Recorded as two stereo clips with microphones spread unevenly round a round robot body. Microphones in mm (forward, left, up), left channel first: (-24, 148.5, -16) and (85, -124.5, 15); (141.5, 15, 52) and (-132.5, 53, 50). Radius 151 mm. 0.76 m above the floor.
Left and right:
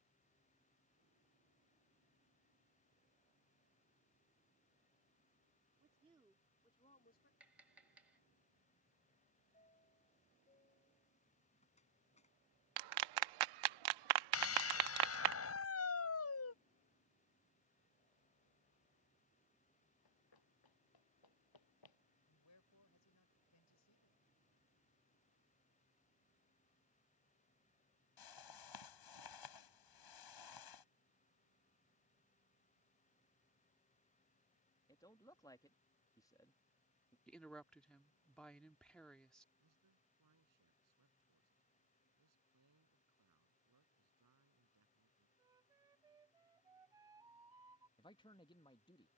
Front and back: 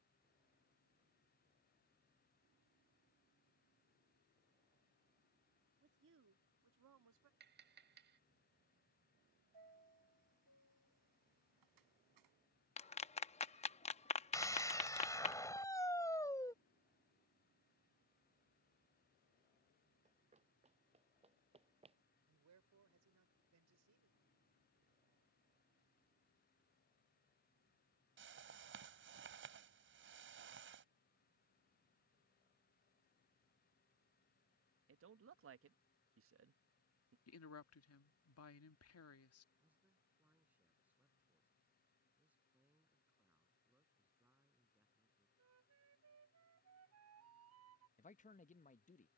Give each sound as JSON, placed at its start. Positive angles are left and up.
{"t": 5.8, "sound": "a woman speaking", "azimuth_deg": -135}
{"t": 7.4, "sound": "tapping", "azimuth_deg": -160}
{"t": 9.5, "sound": "a chime", "azimuth_deg": 180}
{"t": 12.8, "sound": "a clap", "azimuth_deg": -75}
{"t": 14.3, "sound": "a scream", "azimuth_deg": 70}
{"t": 20.1, "sound": "running footsteps", "azimuth_deg": 105}
{"t": 22.3, "sound": "a man speaking", "azimuth_deg": 145}
{"t": 28.2, "sound": "a whoosh", "azimuth_deg": 125}
{"t": 34.9, "sound": "a man speaking", "azimuth_deg": 180}
{"t": 37.3, "sound": "a woman speaking", "azimuth_deg": 25}
{"t": 39.6, "sound": "a man speaking", "azimuth_deg": -105}
{"t": 45.4, "sound": "a flute", "azimuth_deg": -145}
{"t": 48.0, "sound": "a man speaking", "azimuth_deg": 50}